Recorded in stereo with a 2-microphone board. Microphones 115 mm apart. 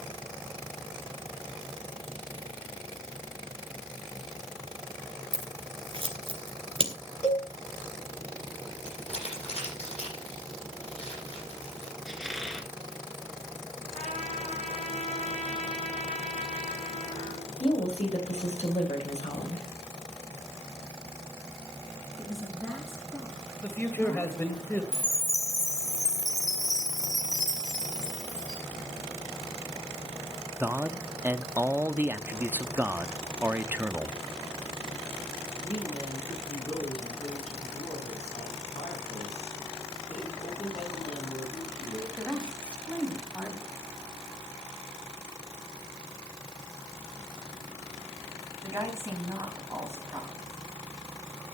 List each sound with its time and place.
5.3 s scissors: 50° right (ahead or behind), 2.5 m
7.2 s a cowbell: 80° left, 9.5 m
8.8 s crumpling: 65° left (ahead or behind), 8.5 m
12.1 s a squeak: centre (ahead or behind), 1.1 m
13.9 s a trumpet: 80° left, 8 m
17.6 s a woman speaking: 75° left (ahead or behind), 3 m
22.2 s a woman speaking: centre (ahead or behind), 7 m
23.6 s a man speaking: 15° left (ahead or behind), 2.5 m
24.9 s a chime: 35° right (ahead or behind), 2 m
30.6 s a man speaking: 15° right (ahead or behind), 0.7 m
35.5 s a woman speaking: 75° left (ahead or behind), 5.5 m
42.2 s a woman speaking: 10° left (ahead or behind), 4.5 m
48.6 s a woman speaking: 20° right (ahead or behind), 5 m